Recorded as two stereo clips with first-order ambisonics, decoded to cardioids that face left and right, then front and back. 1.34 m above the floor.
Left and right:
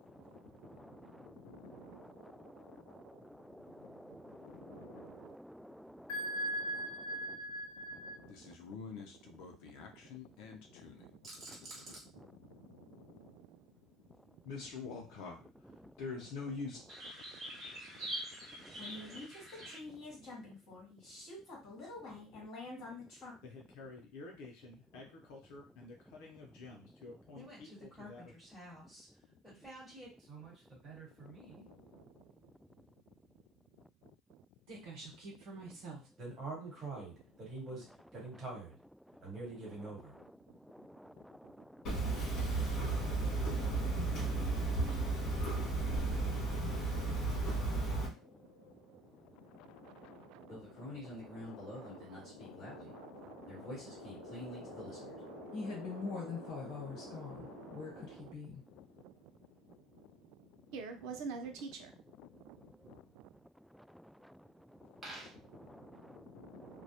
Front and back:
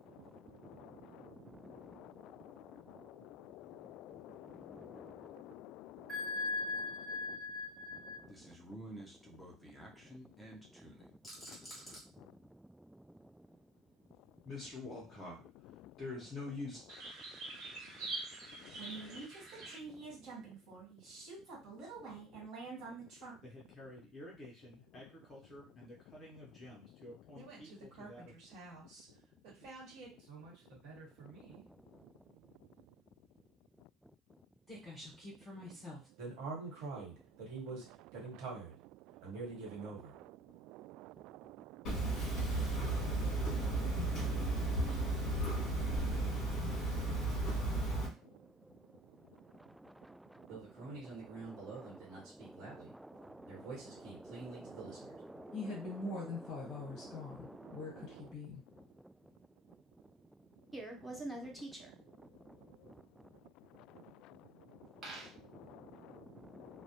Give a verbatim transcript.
This is ruinous to both the action and tuning. Mister Walcott, there is no use. When he reaches the tree he is jumping for, he shoots up a little way and lands on the trunk. They had carried irrigation, agriculture, and the cutting of gems to a point. They went to the carpenter's to house, but found he had... So much the better for me. Dick I shall keep for myself. Then Arden cried that he was getting tired and nearly giving over. Though the cronies on the ground below them did not speak loudly, their voices came plainly to the listeners. He had been more than five hours gone. Where could he be? Here was another teacher.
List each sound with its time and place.
6.1 s a bell: 90° left, 0.9 m
8.3 s a man speaking: 85° left, 0.5 m
11.2 s a rattle: 80° right, 0.9 m
14.4 s a woman speaking: 65° left, 0.6 m
16.9 s a bird: 155° right, 1.7 m
18.8 s a woman speaking: 135° left, 1.4 m
23.4 s a man speaking: 70° left, 0.6 m
27.4 s a woman speaking: straight behind, 1.1 m
30.2 s a man speaking: 150° right, 1.3 m
34.7 s a woman speaking: 75° right, 0.8 m
36.2 s a man speaking: 150° right, 1.2 m
41.9 s hammering: 45° left, 1.0 m
50.5 s a man speaking: 145° left, 1.0 m
55.5 s a woman speaking: 55° left, 0.9 m
60.7 s a woman speaking: 90° right, 0.6 m
65.0 s a dropped coin: 155° right, 0.9 m